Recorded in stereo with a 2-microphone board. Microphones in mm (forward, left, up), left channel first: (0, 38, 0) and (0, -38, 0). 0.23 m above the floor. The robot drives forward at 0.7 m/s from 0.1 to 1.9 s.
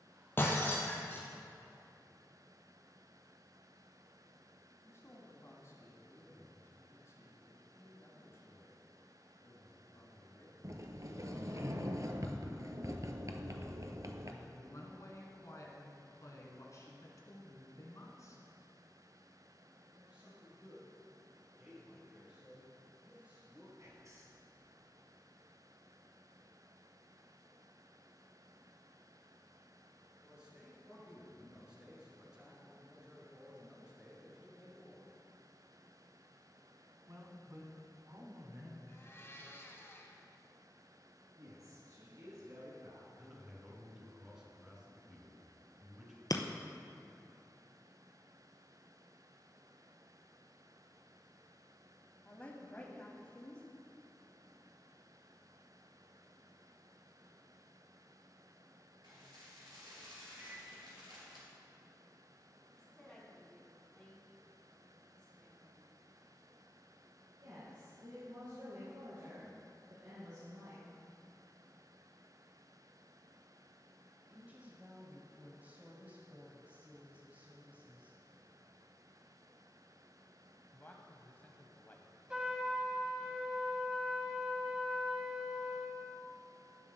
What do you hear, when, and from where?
0.4 s breaking glass: 30° left (ahead or behind), 1.9 m; by 1.2 s 25° left (ahead or behind), 2.5 m
4.8 s a man speaking: 40° left (ahead or behind), 2.0 m
10.6 s a sliding door: 50° right (ahead or behind), 0.8 m
14.4 s a woman speaking: 45° left (ahead or behind), 1.9 m
19.9 s a man speaking: 15° right (ahead or behind), 3.5 m
23.8 s whispering: 50° right (ahead or behind), 1.6 m
30.2 s a man speaking: 10° right (ahead or behind), 2.5 m
37.1 s a man speaking: 45° right (ahead or behind), 1.7 m
38.9 s a blender: 35° left (ahead or behind), 1.0 m
41.4 s a man speaking: 50° right (ahead or behind), 3 m
43.2 s a man speaking: 10° right (ahead or behind), 2 m
46.3 s breaking glass: 60° left (ahead or behind), 0.8 m
52.2 s a woman speaking: 15° left (ahead or behind), 1.2 m
59.0 s dishes clattering: 70° right (ahead or behind), 3.5 m
60.4 s a microwave: 25° right (ahead or behind), 1.7 m
62.7 s a woman speaking: 5° left (ahead or behind), 2.5 m
67.4 s a woman speaking: 65° right (ahead or behind), 3.5 m
74.3 s a woman speaking: 20° right (ahead or behind), 1.4 m
80.7 s a man speaking: 25° left (ahead or behind), 1.2 m
82.3 s a trumpet: 10° right (ahead or behind), 1.4 m